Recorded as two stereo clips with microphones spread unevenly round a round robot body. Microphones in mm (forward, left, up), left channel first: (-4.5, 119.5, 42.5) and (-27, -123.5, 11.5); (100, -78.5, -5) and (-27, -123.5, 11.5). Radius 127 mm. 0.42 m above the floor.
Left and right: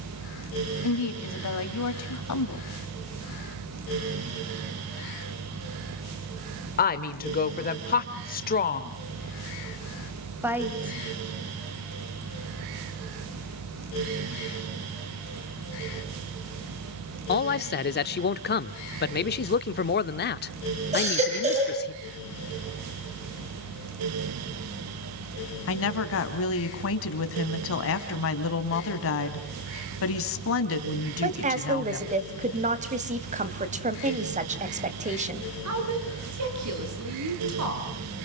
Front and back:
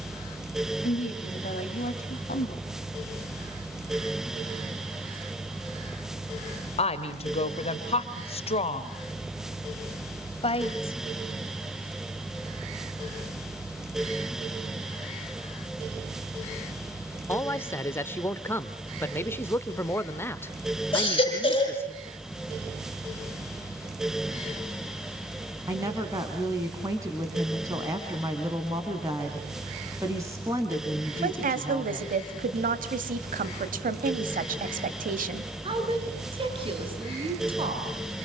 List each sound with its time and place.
0.8 s a woman speaking: 65° left, 2.5 m
6.8 s a woman speaking: 35° left, 1.9 m
10.4 s a woman speaking: 15° right, 2.5 m
17.3 s a man speaking: 70° left, 0.9 m
20.9 s a baby crying: 30° right, 9.5 m
25.7 s a woman speaking: 120° left, 3 m
31.2 s a woman speaking: 150° right, 2.5 m
35.6 s a woman speaking: 110° right, 7 m